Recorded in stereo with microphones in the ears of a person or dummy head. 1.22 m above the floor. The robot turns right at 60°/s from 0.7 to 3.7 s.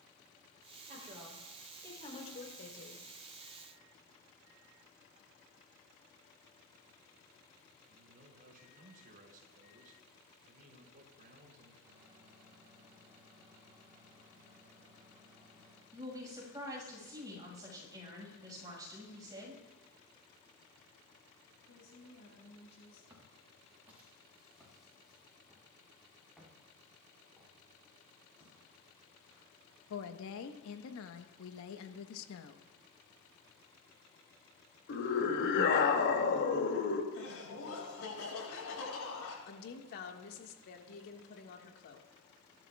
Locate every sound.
0.9 s a woman speaking: 40° right, 3.5 m; by 3.0 s 85° left, 3.5 m
7.8 s a man speaking: 50° right (ahead or behind), 3.5 m
11.8 s a microwave: 15° right (ahead or behind), 3 m
15.9 s a woman speaking: 20° right (ahead or behind), 6 m
21.7 s a woman speaking: 85° left, 6.5 m
23.1 s footsteps: 20° right (ahead or behind), 3.5 m; by 29.4 s 15° left (ahead or behind), 8 m
29.9 s a woman speaking: 80° left, 1.1 m
34.9 s a scream: 65° left (ahead or behind), 2.5 m
37.1 s laughter: 85° left, 7.5 m
39.5 s a woman speaking: 55° left (ahead or behind), 1.7 m